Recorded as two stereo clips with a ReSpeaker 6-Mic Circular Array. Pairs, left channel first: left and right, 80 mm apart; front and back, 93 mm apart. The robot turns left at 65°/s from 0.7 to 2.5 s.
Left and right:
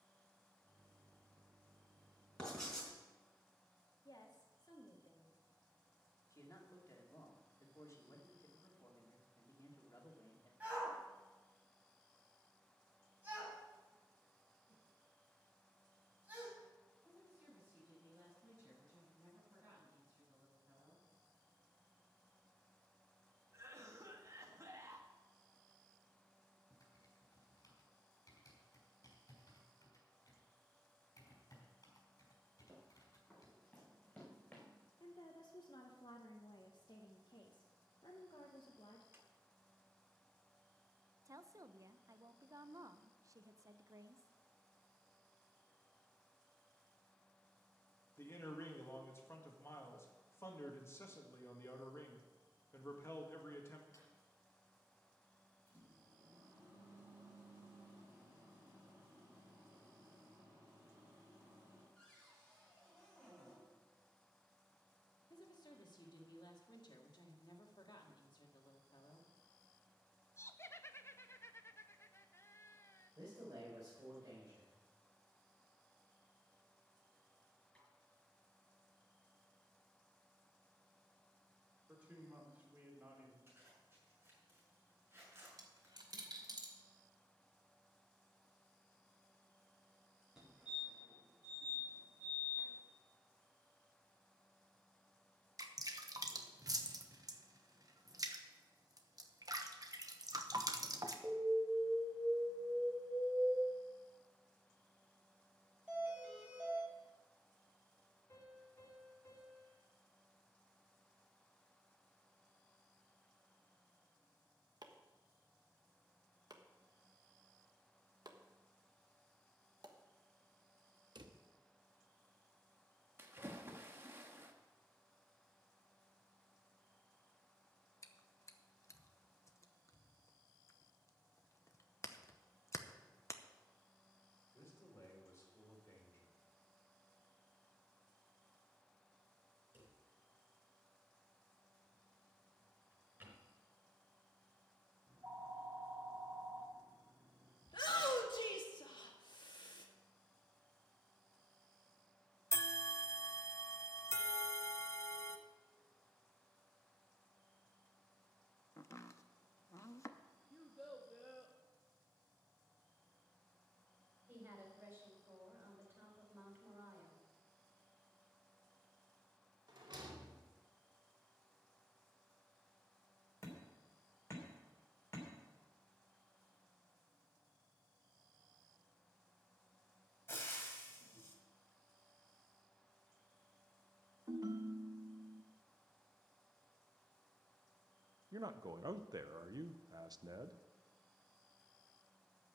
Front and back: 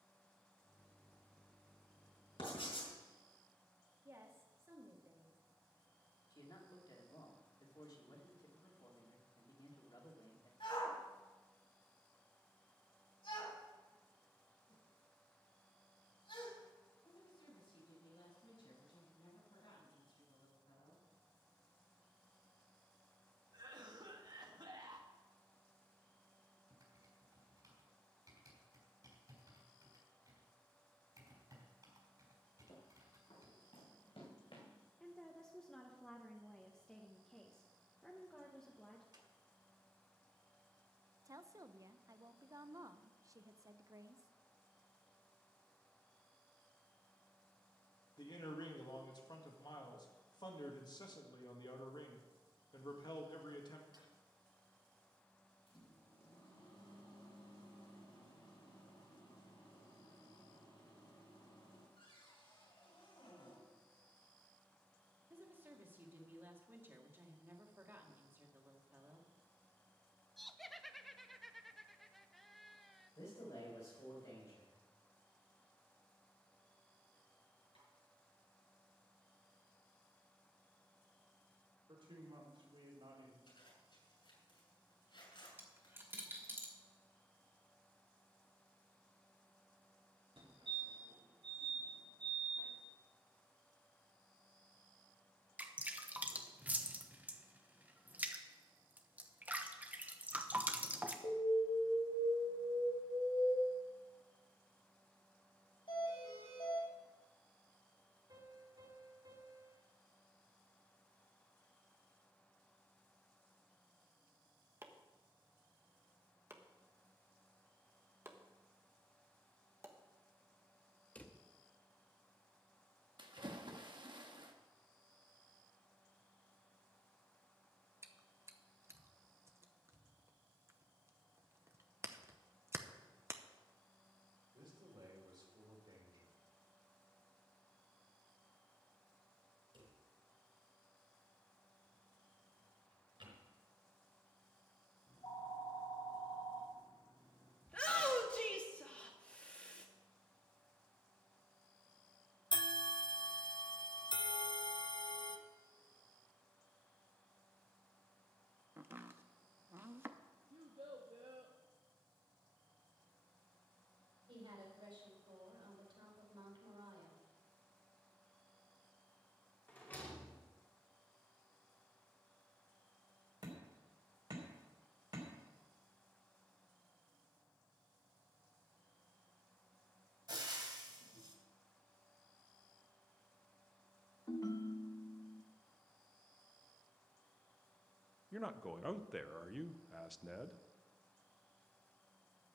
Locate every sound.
2.4 s writing: 15° left, 4 m; by 2.9 s 10° left, 4 m
4.0 s a woman speaking: 120° left, 2 m
6.3 s a man speaking: 40° left, 2.5 m
10.6 s a shout: 20° right, 6 m
17.0 s a woman speaking: 20° right, 6.5 m
23.5 s a cough: 140° right, 1.6 m
26.7 s typing on a keyboard: 130° left, 4 m
32.7 s running footsteps: 15° left, 6.5 m; by 34.7 s 20° left, 4.5 m
35.0 s a woman speaking: 80° left, 1.3 m
39.1 s a squeak: 145° right, 1.5 m
41.2 s a woman speaking: 130° right, 0.7 m
48.2 s a man speaking: 35° left, 1.9 m
53.9 s a snare drum: 140° left, 4.5 m
55.7 s a microwave: 20° right, 6 m
62.0 s a cupboard door: 5° left, 5.5 m
65.3 s a woman speaking: 115° left, 2 m
70.4 s laughter: 85° left, 0.7 m
73.2 s a man speaking: 35° right, 4.5 m
77.8 s tapping: 10° left, 6.5 m
81.9 s a man speaking: 160° right, 4.5 m
83.5 s a zipper: 30° right, 7.5 m
85.5 s a dropped coin: 115° right, 2.5 m
90.4 s a fire alarm: 175° right, 4 m
95.6 s dripping: 110° right, 1.1 m
101.2 s an alarm: 20° right, 2 m
105.9 s a doorbell: 15° right, 7.5 m
108.3 s a piano: 145° left, 4 m
114.8 s chopping: 120° right, 1.2 m
121.2 s a drawer: 75° right, 0.9 m
123.2 s a splash: 150° right, 1.2 m
128.0 s chewing: 125° left, 0.8 m
134.5 s a man speaking: 150° left, 4 m
139.7 s a drawer: 155° right, 4.5 m
145.1 s a phone ringing: 30° right, 6 m
147.7 s a shout: 75° left, 2 m
152.5 s a bell: 35° left, 0.8 m
158.8 s chopping: 125° left, 0.6 m
160.5 s a child speaking: straight behind, 1.2 m
164.3 s a woman speaking: 155° right, 4.5 m
169.7 s a rattle: 70° right, 2.5 m
173.4 s hammering: 140° left, 3 m
180.3 s frying: 145° left, 2.0 m
184.3 s a ringtone: 50° right, 0.8 m
188.3 s a man speaking: 90° right, 0.6 m